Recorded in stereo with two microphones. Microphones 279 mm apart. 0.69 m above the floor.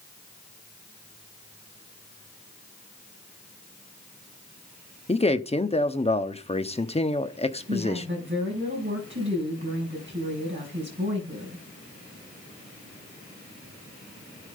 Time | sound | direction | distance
5.1 | a man speaking | 20° left (ahead or behind) | 0.7 m
7.7 | a woman speaking | 45° right (ahead or behind) | 6 m